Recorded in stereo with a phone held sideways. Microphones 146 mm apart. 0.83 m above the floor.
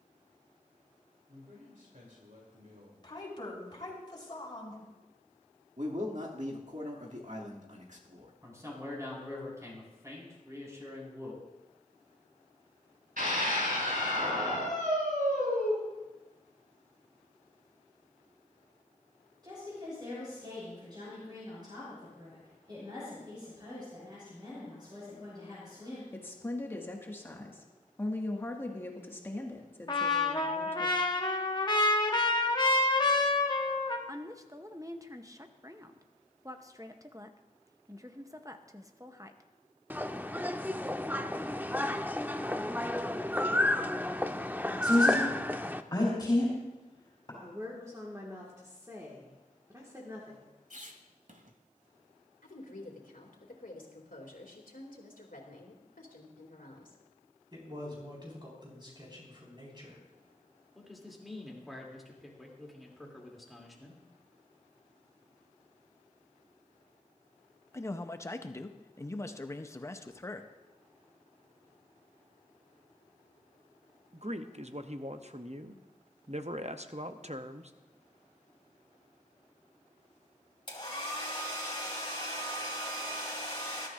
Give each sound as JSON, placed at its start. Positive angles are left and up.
{"t": 1.3, "sound": "a man speaking", "side_deg": -70, "distance_m": 3.5}
{"t": 3.0, "sound": "a woman speaking", "side_deg": 30, "distance_m": 5.0}
{"t": 5.8, "sound": "a man speaking", "side_deg": -60, "distance_m": 2.5}
{"t": 8.4, "sound": "a man speaking", "side_deg": -20, "distance_m": 5.5}
{"t": 13.2, "sound": "a scream", "side_deg": -80, "distance_m": 7.5}
{"t": 19.4, "sound": "a woman speaking", "side_deg": -30, "distance_m": 5.5}
{"t": 26.1, "sound": "a woman speaking", "side_deg": 15, "distance_m": 1.6}
{"t": 29.9, "sound": "a trumpet", "side_deg": 30, "distance_m": 1.2}
{"t": 34.1, "sound": "a woman speaking", "side_deg": -25, "distance_m": 0.8}
{"t": 39.9, "sound": "a bird", "side_deg": -15, "distance_m": 0.5}
{"t": 44.8, "sound": "a woman speaking", "side_deg": 30, "distance_m": 4.0}
{"t": 47.4, "sound": "a woman speaking", "side_deg": -25, "distance_m": 1.9}
{"t": 50.7, "sound": "a squeak", "side_deg": -65, "distance_m": 1.2}
{"t": 52.4, "sound": "a woman speaking", "side_deg": 80, "distance_m": 2.5}
{"t": 57.5, "sound": "a man speaking", "side_deg": -35, "distance_m": 5.0}
{"t": 60.8, "sound": "a man speaking", "side_deg": 0, "distance_m": 3.0}
{"t": 67.7, "sound": "a man speaking", "side_deg": 20, "distance_m": 0.7}
{"t": 74.1, "sound": "a man speaking", "side_deg": -50, "distance_m": 0.7}
{"t": 80.7, "sound": "a hair dryer", "side_deg": 35, "distance_m": 2.5}